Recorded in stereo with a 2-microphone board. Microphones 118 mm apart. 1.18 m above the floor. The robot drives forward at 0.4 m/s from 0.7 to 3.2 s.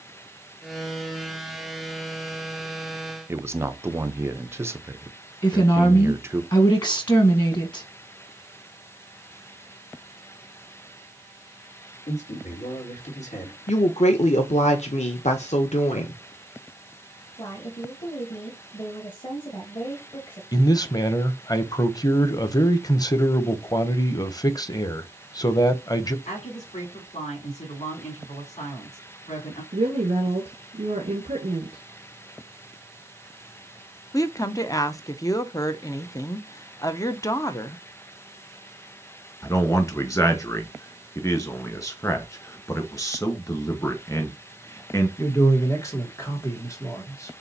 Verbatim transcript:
It was not the one he had anticipated. If an army, to... I would exterminate it. Instantly, Laura lifted his head. You will greatly oblige me by so doing. Why, if you believe me, they were the sons of that very Blixit. In this manner, I procured a very considerable quantity of fixed air, so that I ju- After this brief reply ensued a long interval of silence. Reverend... Really, Reynolds, you are impertinent. We have come to ask if you have heard anything of your daughter. I don't want to exaggerate. It is only a scratch, but it was so deliberate and... and... You're doing an excellent copy, Miss Lawrence.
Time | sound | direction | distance
3.3 | a man speaking | 20° right (ahead or behind) | 0.6 m
5.4 | a woman speaking | 40° left (ahead or behind) | 1.3 m
12.1 | a man speaking | 80° left | 1.9 m
13.7 | a woman speaking | 75° left (ahead or behind) | 0.6 m
17.4 | a woman speaking | 45° left (ahead or behind) | 1.1 m
20.5 | a man speaking | 35° left (ahead or behind) | 0.6 m
26.2 | a woman speaking | 80° left | 3 m
29.7 | a woman speaking | 70° right (ahead or behind) | 1.1 m
34.1 | a woman speaking | 30° left (ahead or behind) | 0.5 m
39.4 | a man speaking | 30° left (ahead or behind) | 1.1 m
45.2 | a man speaking | 25° left (ahead or behind) | 1.2 m